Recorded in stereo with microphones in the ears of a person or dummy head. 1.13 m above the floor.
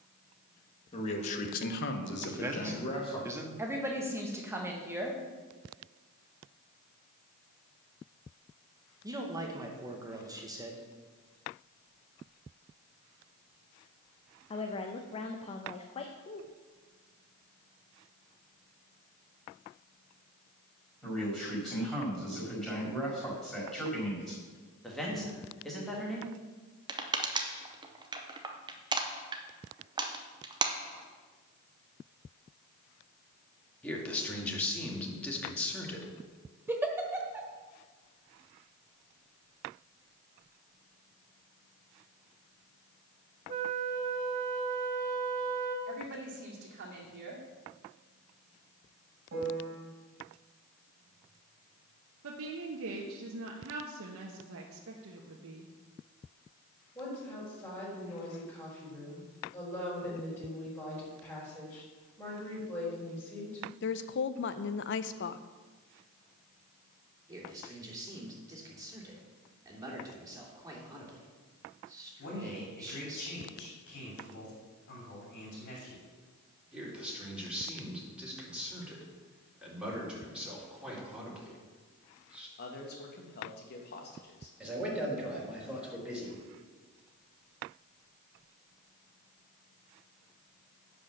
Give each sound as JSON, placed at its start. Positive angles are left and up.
{"t": 0.9, "sound": "a man speaking", "side_deg": 30, "distance_m": 2.0}
{"t": 2.3, "sound": "a man speaking", "side_deg": -20, "distance_m": 1.4}
{"t": 3.6, "sound": "a woman speaking", "side_deg": -5, "distance_m": 1.7}
{"t": 9.0, "sound": "a man speaking", "side_deg": -15, "distance_m": 1.4}
{"t": 14.5, "sound": "a woman speaking", "side_deg": 35, "distance_m": 0.7}
{"t": 21.0, "sound": "a man speaking", "side_deg": 10, "distance_m": 5.5}
{"t": 24.8, "sound": "a man speaking", "side_deg": 5, "distance_m": 2.5}
{"t": 26.9, "sound": "crushing", "side_deg": -15, "distance_m": 0.7}
{"t": 33.8, "sound": "a man speaking", "side_deg": 10, "distance_m": 2.0}
{"t": 36.7, "sound": "a giggle", "side_deg": -10, "distance_m": 1.4}
{"t": 43.5, "sound": "a flute", "side_deg": -25, "distance_m": 0.7}
{"t": 45.9, "sound": "a woman speaking", "side_deg": -55, "distance_m": 2.5}
{"t": 49.3, "sound": "a piano", "side_deg": -45, "distance_m": 3.0}
{"t": 52.2, "sound": "a woman speaking", "side_deg": -75, "distance_m": 1.2}
{"t": 57.0, "sound": "a woman speaking", "side_deg": 15, "distance_m": 4.5}
{"t": 63.8, "sound": "a woman speaking", "side_deg": 60, "distance_m": 0.5}
{"t": 67.3, "sound": "a man speaking", "side_deg": -20, "distance_m": 3.0}
{"t": 72.2, "sound": "a man speaking", "side_deg": 65, "distance_m": 3.0}
{"t": 76.7, "sound": "a man speaking", "side_deg": -5, "distance_m": 4.0}
{"t": 82.6, "sound": "a man speaking", "side_deg": 55, "distance_m": 1.7}
{"t": 84.6, "sound": "a man speaking", "side_deg": -5, "distance_m": 3.5}